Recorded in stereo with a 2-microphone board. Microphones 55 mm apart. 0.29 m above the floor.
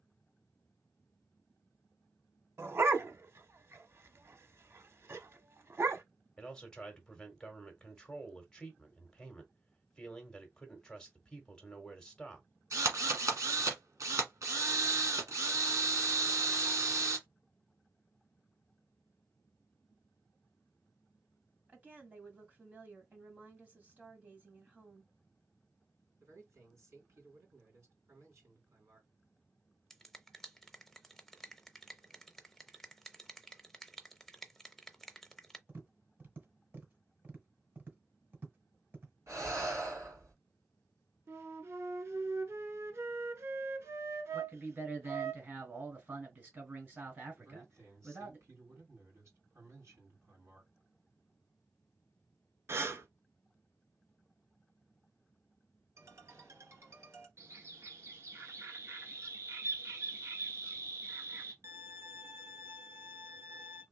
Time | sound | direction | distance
2.6 | a dog barking | 50° right (ahead or behind) | 0.6 m
6.4 | a man speaking | 15° left (ahead or behind) | 1.3 m
12.7 | a drill | 75° right (ahead or behind) | 1.3 m
21.7 | a woman speaking | 30° right (ahead or behind) | 1.8 m
26.2 | a man speaking | 65° right (ahead or behind) | 3 m
29.9 | a finger snap | 5° left (ahead or behind) | 0.6 m
35.7 | tapping | 40° right (ahead or behind) | 1.5 m
39.3 | breathing | 65° right (ahead or behind) | 2.5 m
41.3 | a flute | 60° right (ahead or behind) | 0.8 m
44.3 | a man speaking | 40° right (ahead or behind) | 2.5 m
47.4 | a man speaking | 60° right (ahead or behind) | 3 m
52.7 | breathing | 55° right (ahead or behind) | 0.9 m
56.0 | a ringtone | 60° right (ahead or behind) | 2.5 m
57.4 | a bird | 60° right (ahead or behind) | 1.7 m
61.6 | a violin | 55° right (ahead or behind) | 1.3 m